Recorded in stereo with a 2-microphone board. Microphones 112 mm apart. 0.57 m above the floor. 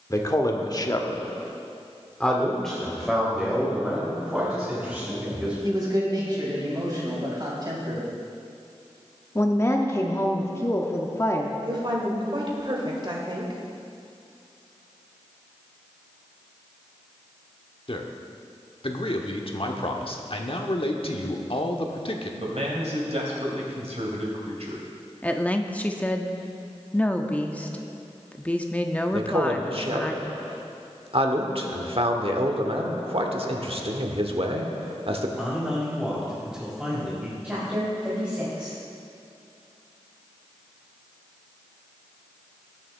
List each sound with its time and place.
0.1 s a man speaking: 30° left (ahead or behind), 1.3 m; by 5.5 s 5° right (ahead or behind), 4.5 m
5.6 s a man speaking: 35° right (ahead or behind), 3.5 m
9.3 s a woman speaking: 25° left (ahead or behind), 0.8 m
11.6 s a woman speaking: 45° right (ahead or behind), 2 m
17.9 s a man speaking: 55° left (ahead or behind), 1.1 m
22.4 s a man speaking: 70° right (ahead or behind), 2.5 m
25.2 s a woman speaking: 15° left (ahead or behind), 0.6 m
29.1 s a man speaking: 55° right (ahead or behind), 1.2 m
35.4 s a man speaking: 5° right (ahead or behind), 4 m
37.4 s a woman speaking: 15° right (ahead or behind), 3.5 m